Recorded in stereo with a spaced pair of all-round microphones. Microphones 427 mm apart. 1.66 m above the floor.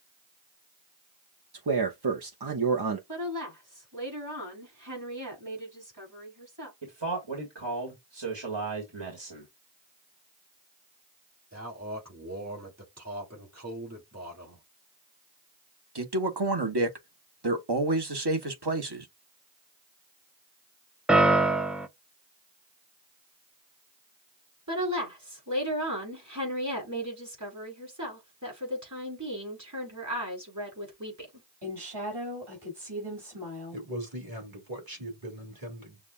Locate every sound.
1.5 s a man speaking: 60° right (ahead or behind), 0.8 m
3.1 s a woman speaking: 45° right (ahead or behind), 4 m
6.8 s a man speaking: 75° right (ahead or behind), 1.9 m
11.5 s a man speaking: 35° right (ahead or behind), 4 m
15.9 s a man speaking: 65° right (ahead or behind), 1.3 m
21.1 s a piano: centre (ahead or behind), 0.6 m
24.7 s a woman speaking: 40° right (ahead or behind), 5 m
31.6 s a woman speaking: 65° right (ahead or behind), 3.5 m
33.7 s a man speaking: 55° right (ahead or behind), 3 m